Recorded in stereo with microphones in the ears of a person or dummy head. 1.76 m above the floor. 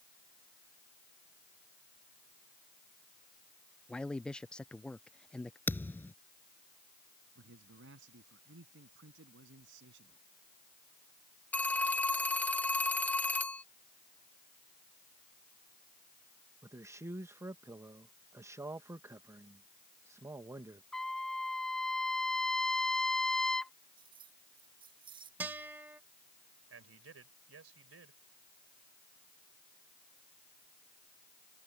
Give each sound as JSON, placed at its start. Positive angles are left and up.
{"t": 3.9, "sound": "a man speaking", "side_deg": 0}
{"t": 5.7, "sound": "a thud", "side_deg": 10}
{"t": 7.3, "sound": "a man speaking", "side_deg": -75}
{"t": 11.5, "sound": "a phone ringing", "side_deg": 15}
{"t": 16.6, "sound": "a man speaking", "side_deg": -10}
{"t": 20.9, "sound": "a trumpet", "side_deg": 5}
{"t": 24.0, "sound": "keys jangling", "side_deg": -25}
{"t": 25.4, "sound": "a guitar", "side_deg": -15}
{"t": 26.7, "sound": "a man speaking", "side_deg": -85}